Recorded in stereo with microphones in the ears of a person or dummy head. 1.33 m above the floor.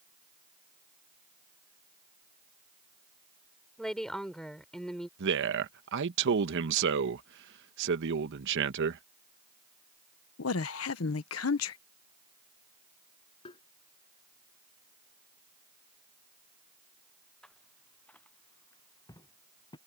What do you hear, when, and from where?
3.8 s a woman speaking: centre (ahead or behind)
5.2 s a man speaking: 70° right (ahead or behind)
10.4 s a woman speaking: 70° left (ahead or behind)
13.4 s tapping: 30° left (ahead or behind)
17.4 s footsteps: centre (ahead or behind); by 19.8 s 25° left (ahead or behind)